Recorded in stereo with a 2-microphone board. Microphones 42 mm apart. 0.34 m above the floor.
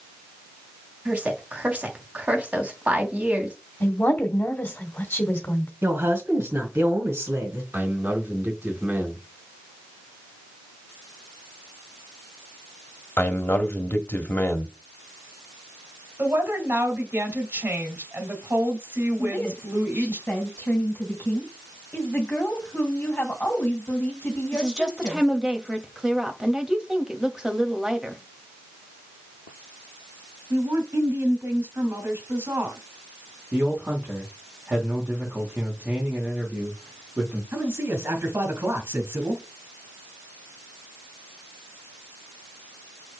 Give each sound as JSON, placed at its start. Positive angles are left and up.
{"t": 1.1, "sound": "a woman speaking", "side_deg": -30, "distance_m": 2.5}
{"t": 3.8, "sound": "a woman speaking", "side_deg": 50, "distance_m": 1.7}
{"t": 5.8, "sound": "a woman speaking", "side_deg": -60, "distance_m": 4.0}
{"t": 7.7, "sound": "a man speaking", "side_deg": -45, "distance_m": 3.5}
{"t": 13.2, "sound": "a man speaking", "side_deg": 55, "distance_m": 1.6}
{"t": 16.2, "sound": "a woman speaking", "side_deg": -55, "distance_m": 2.5}
{"t": 19.2, "sound": "a woman speaking", "side_deg": 50, "distance_m": 2.0}
{"t": 24.5, "sound": "a woman speaking", "side_deg": -15, "distance_m": 1.6}
{"t": 30.5, "sound": "a woman speaking", "side_deg": -60, "distance_m": 3.5}
{"t": 33.5, "sound": "a man speaking", "side_deg": -30, "distance_m": 2.5}
{"t": 37.5, "sound": "a man speaking", "side_deg": -65, "distance_m": 3.0}